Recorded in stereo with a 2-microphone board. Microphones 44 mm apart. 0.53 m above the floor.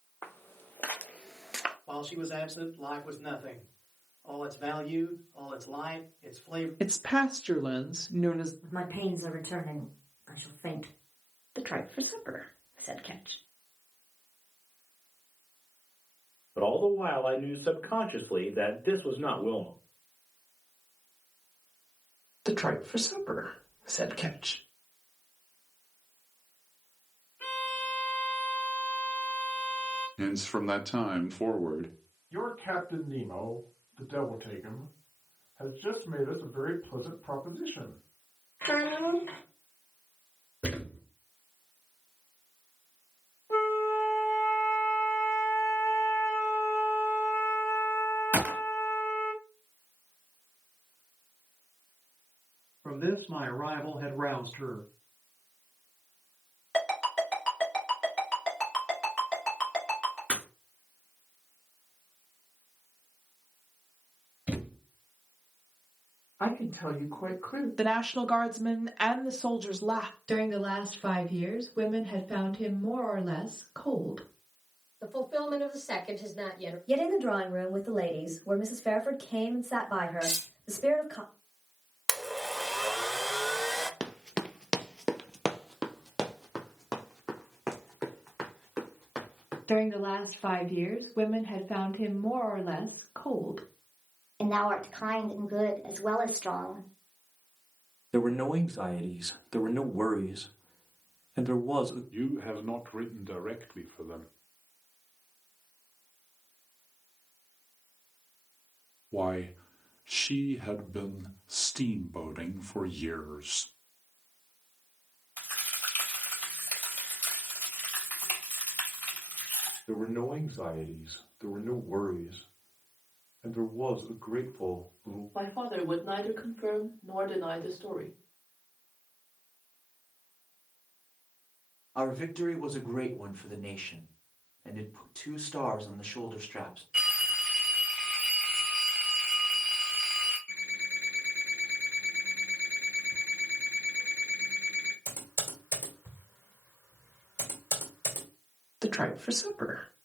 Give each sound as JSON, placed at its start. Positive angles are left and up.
{"t": 0.2, "sound": "footsteps", "side_deg": 60, "distance_m": 1.1}
{"t": 1.9, "sound": "a man speaking", "side_deg": 15, "distance_m": 2.5}
{"t": 6.8, "sound": "a woman speaking", "side_deg": -20, "distance_m": 0.6}
{"t": 8.6, "sound": "a woman speaking", "side_deg": 55, "distance_m": 1.7}
{"t": 11.6, "sound": "a woman speaking", "side_deg": -35, "distance_m": 0.9}
{"t": 16.6, "sound": "a man speaking", "side_deg": 35, "distance_m": 1.3}
{"t": 22.4, "sound": "a woman speaking", "side_deg": 10, "distance_m": 2.5}
{"t": 27.4, "sound": "a violin", "side_deg": 40, "distance_m": 1.2}
{"t": 30.2, "sound": "a man speaking", "side_deg": -15, "distance_m": 0.6}
{"t": 32.3, "sound": "a man speaking", "side_deg": 35, "distance_m": 3.5}
{"t": 38.6, "sound": "a child speaking", "side_deg": 50, "distance_m": 1.2}
{"t": 40.6, "sound": "a thud", "side_deg": 35, "distance_m": 3.0}
{"t": 43.5, "sound": "a flute", "side_deg": 65, "distance_m": 1.2}
{"t": 48.3, "sound": "a gunshot", "side_deg": -40, "distance_m": 1.2}
{"t": 52.8, "sound": "a man speaking", "side_deg": 30, "distance_m": 3.0}
{"t": 56.7, "sound": "a ringtone", "side_deg": 20, "distance_m": 2.5}
{"t": 60.3, "sound": "breaking glass", "side_deg": 35, "distance_m": 3.0}
{"t": 64.5, "sound": "a thud", "side_deg": -25, "distance_m": 1.2}
{"t": 66.4, "sound": "a woman speaking", "side_deg": 55, "distance_m": 1.7}
{"t": 67.8, "sound": "a woman speaking", "side_deg": -20, "distance_m": 0.6}
{"t": 70.3, "sound": "a woman speaking", "side_deg": -15, "distance_m": 2.0}
{"t": 75.0, "sound": "a woman speaking", "side_deg": 5, "distance_m": 2.5}
{"t": 76.9, "sound": "a woman speaking", "side_deg": 5, "distance_m": 3.0}
{"t": 80.2, "sound": "cutlery clinking", "side_deg": 10, "distance_m": 1.1}
{"t": 82.1, "sound": "a blender", "side_deg": 5, "distance_m": 0.5}
{"t": 84.0, "sound": "running footsteps", "side_deg": 15, "distance_m": 0.6}
{"t": 89.7, "sound": "a woman speaking", "side_deg": 30, "distance_m": 1.0}
{"t": 94.4, "sound": "a woman speaking", "side_deg": -25, "distance_m": 1.1}
{"t": 98.1, "sound": "a man speaking", "side_deg": 5, "distance_m": 0.8}
{"t": 102.1, "sound": "a man speaking", "side_deg": -30, "distance_m": 0.7}
{"t": 109.1, "sound": "a man speaking", "side_deg": -10, "distance_m": 0.7}
{"t": 115.4, "sound": "a crack", "side_deg": 40, "distance_m": 3.0}
{"t": 119.9, "sound": "a man speaking", "side_deg": 30, "distance_m": 2.5}
{"t": 125.3, "sound": "a woman speaking", "side_deg": 40, "distance_m": 3.0}
{"t": 131.9, "sound": "a man speaking", "side_deg": 20, "distance_m": 1.7}
{"t": 136.9, "sound": "a phone ringing", "side_deg": -15, "distance_m": 1.5}
{"t": 140.5, "sound": "an alarm clock", "side_deg": 30, "distance_m": 3.0}
{"t": 145.1, "sound": "typing on a keyboard", "side_deg": 55, "distance_m": 2.0}
{"t": 148.8, "sound": "a woman speaking", "side_deg": 15, "distance_m": 1.5}